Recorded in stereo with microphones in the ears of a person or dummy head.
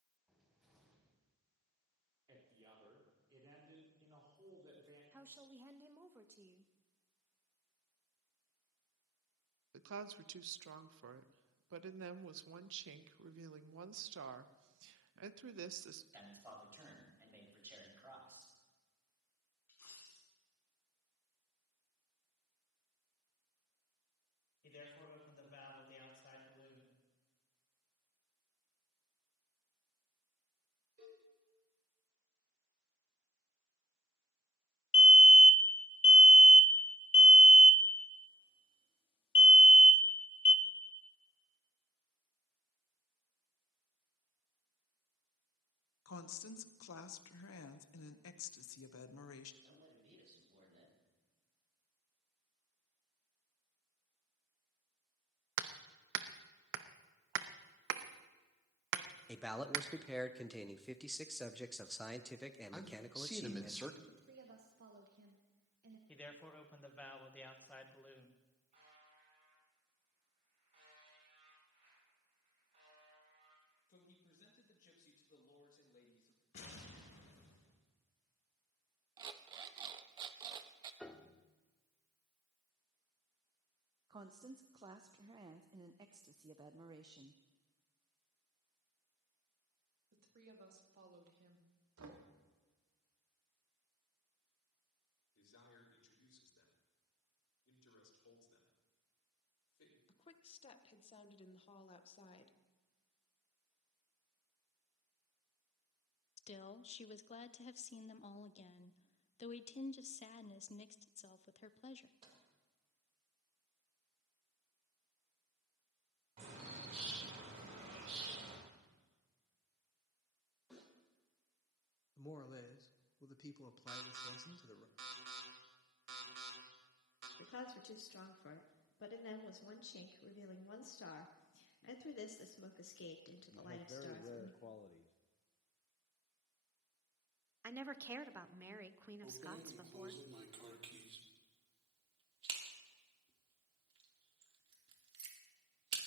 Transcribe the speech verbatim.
At the other, it ended in a hole that vanished. How shall we hand him over to you? The clouds were too strong for it, but in them was one chink, revealing one star, and through this the... Then his father turned and made for Charing Cross. He therefore opened the valve of the outside balloon. Constance clasped her hands in an ecstasy of admiration. A ballot was prepared containing fifty-six subjects of scientific and mechanical I've achievement. Seen him insert. Three of us followed him. And he therefore opened the valve of the outside balloon. So he presented the gypsy to the lords and ladies of the Constance clasped her hands in an ecstasy of admiration. The three of us followed him. Desire introduces them. Interest holds them. Fate. A quick step had sounded in the hall outside. Still, she was glad to have seen them all again, though a tinge of sadness mixed itself with her pleasure. The moral is, will the people apply this lesson to the room? The clouds were too strong for it, but in them was one chink revealing one star, and through this the smoke escaped into the light of stars. Very rare qualities. I never cared about Mary, Queen of Obey Scots, before. My car keys.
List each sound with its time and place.
0.3 s a cupboard door: centre (ahead or behind), 3 m
2.3 s a man speaking: 20° right (ahead or behind), 4 m
5.1 s a woman speaking: 10° right (ahead or behind), 0.9 m
9.7 s a woman speaking: 70° right (ahead or behind), 0.8 m
16.1 s a man speaking: 10° right (ahead or behind), 5.5 m
19.7 s a dropped coin: 15° left (ahead or behind), 3 m
24.6 s a man speaking: 55° left (ahead or behind), 4.5 m
31.0 s a cowbell: 40° right (ahead or behind), 9 m
34.9 s a fire alarm: 25° left (ahead or behind), 1.3 m
46.0 s a woman speaking: 70° left (ahead or behind), 0.9 m
49.6 s a man speaking: 45° right (ahead or behind), 8 m
55.6 s hammering: 65° right (ahead or behind), 0.8 m
59.3 s a man speaking: centre (ahead or behind), 0.5 m
62.7 s a man speaking: centre (ahead or behind), 1.2 m
64.1 s a woman speaking: 50° right (ahead or behind), 1.2 m
66.1 s a man speaking: 10° left (ahead or behind), 1.2 m
68.7 s a buzzer: 35° right (ahead or behind), 8.5 m
73.9 s a man speaking: 45° left (ahead or behind), 2 m
76.5 s an explosion: 45° left (ahead or behind), 4.5 m
79.2 s an alarm clock: 20° right (ahead or behind), 0.8 m
81.0 s a piano: 5° left (ahead or behind), 1.0 m
84.1 s a woman speaking: 20° right (ahead or behind), 0.6 m
90.1 s a woman speaking: 50° right (ahead or behind), 1.9 m
92.0 s knocking: 85° right, 1.9 m
95.3 s a man speaking: 85° left, 4 m
100.1 s a woman speaking: 30° left (ahead or behind), 1.1 m
106.4 s a woman speaking: 30° left (ahead or behind), 0.5 m
112.2 s a microwave: 35° right (ahead or behind), 3.5 m
116.4 s a bird: 40° right (ahead or behind), 3.5 m
120.7 s a snare drum: 5° right (ahead or behind), 8 m
122.2 s a man speaking: 20° left (ahead or behind), 0.6 m
123.9 s an alarm: 65° right (ahead or behind), 3.5 m
127.4 s a woman speaking: 60° left (ahead or behind), 0.9 m
133.5 s a man speaking: 35° left (ahead or behind), 0.5 m
137.6 s a woman speaking: 10° right (ahead or behind), 0.7 m
139.2 s keys jangling: 25° right (ahead or behind), 1.9 m